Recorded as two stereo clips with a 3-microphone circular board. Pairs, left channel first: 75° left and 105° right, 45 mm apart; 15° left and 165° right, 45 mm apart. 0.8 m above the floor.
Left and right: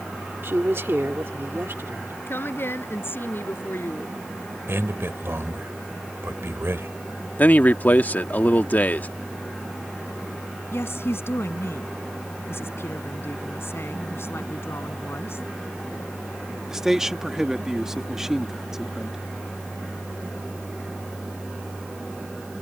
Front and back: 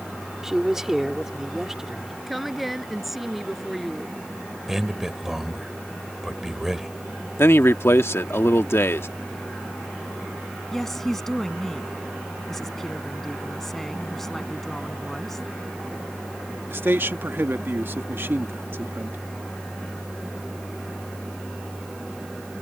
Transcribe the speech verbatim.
She was here with me yesterday. Come again and see me before you leave. And a bit longer, but be ready. Then he replaced it, a little dazed. Yes, he's doing me, Missus Peter Van Degen was saying in her slightly drawling voice. The state should prohibit the use of machine guns in hunting.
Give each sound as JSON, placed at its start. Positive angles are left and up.
{"t": 0.4, "sound": "a man speaking", "azimuth_deg": -85}
{"t": 2.3, "sound": "a woman speaking", "azimuth_deg": 110}
{"t": 4.7, "sound": "a man speaking", "azimuth_deg": -85}
{"t": 7.4, "sound": "a man speaking", "azimuth_deg": 30}
{"t": 10.7, "sound": "a woman speaking", "azimuth_deg": 100}
{"t": 16.7, "sound": "a man speaking", "azimuth_deg": 175}